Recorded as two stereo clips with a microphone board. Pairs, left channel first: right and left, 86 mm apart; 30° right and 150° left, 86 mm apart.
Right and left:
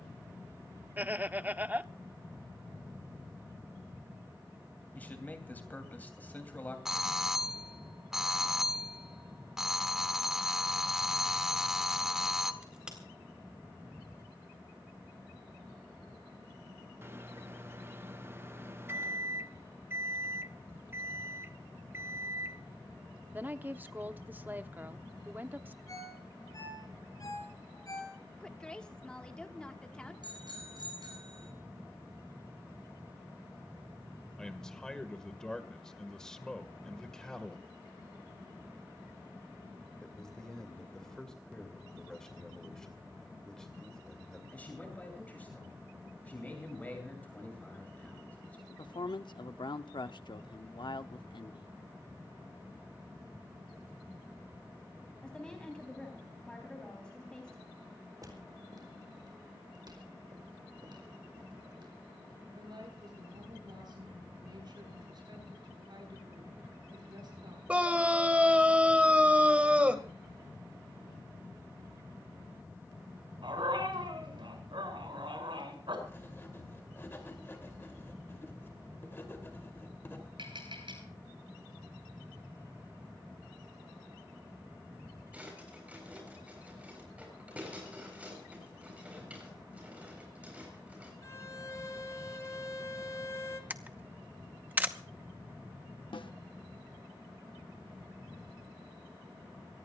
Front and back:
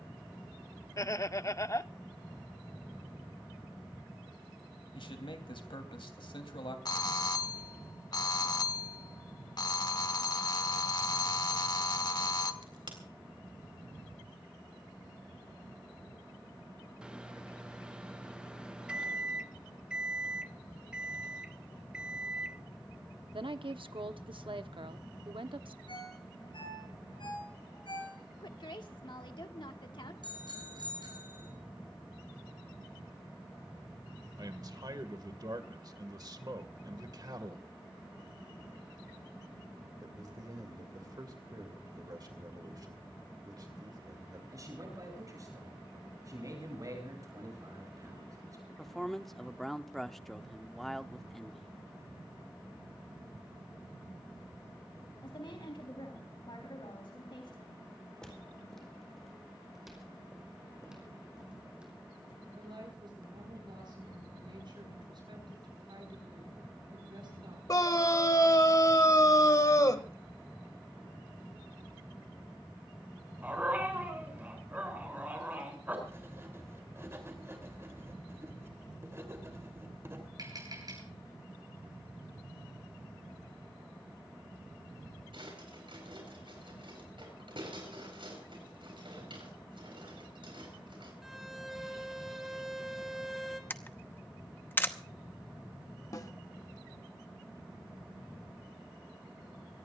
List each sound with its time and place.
1.0 s laughter: 20° left, 0.6 m
5.0 s a man speaking: 20° right, 3 m
6.8 s a doorbell: 5° left, 1.2 m
12.6 s a crack: 170° left, 3.5 m
17.0 s a microwave: 85° left, 0.5 m
23.3 s a woman speaking: 160° left, 0.9 m
25.9 s a ringtone: 45° right, 9.5 m
28.4 s a woman speaking: 10° right, 1.5 m
30.2 s a bicycle bell: 120° left, 7 m
34.4 s a man speaking: 170° right, 1.7 m
40.0 s a man speaking: 170° right, 2.5 m
44.5 s a man speaking: 165° right, 9 m
48.7 s a man speaking: 120° right, 0.7 m
55.2 s a woman speaking: 10° right, 3.5 m
58.2 s footsteps: 50° left, 4.5 m; by 62.4 s 75° left, 6 m
62.5 s a woman speaking: 120° left, 9.5 m
67.7 s a scream: 15° left, 1.9 m
73.4 s a dog barking: 80° left, 4.5 m
76.1 s writing: 150° right, 3 m
80.4 s tapping: 105° left, 10 m
85.3 s a drawer: 165° left, 6.5 m
91.2 s a violin: 125° right, 2 m
93.7 s a camera shutter: 30° left, 0.9 m
96.1 s a snare drum: 80° right, 0.7 m